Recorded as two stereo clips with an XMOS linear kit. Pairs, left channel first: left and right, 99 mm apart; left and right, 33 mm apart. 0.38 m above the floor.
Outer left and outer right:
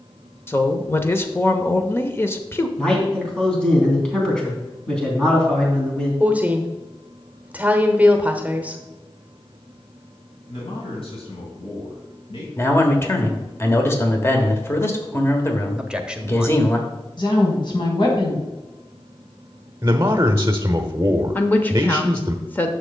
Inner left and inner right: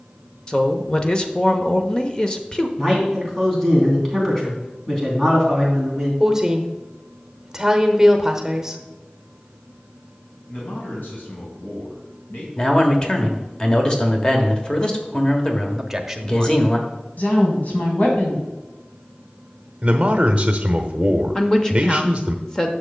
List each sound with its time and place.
0.5 s a man speaking: 25° left (ahead or behind), 0.9 m
2.8 s a man speaking: 10° left (ahead or behind), 3 m
6.2 s a woman speaking: 15° right (ahead or behind), 0.9 m
10.5 s a man speaking: 65° left (ahead or behind), 3 m
12.6 s a man speaking: 25° left (ahead or behind), 1.3 m
15.8 s a man speaking: 10° right (ahead or behind), 1.0 m
17.2 s a woman speaking: 50° left (ahead or behind), 2.5 m
19.8 s a man speaking: 30° right (ahead or behind), 0.9 m
21.4 s a woman speaking: 15° left (ahead or behind), 0.8 m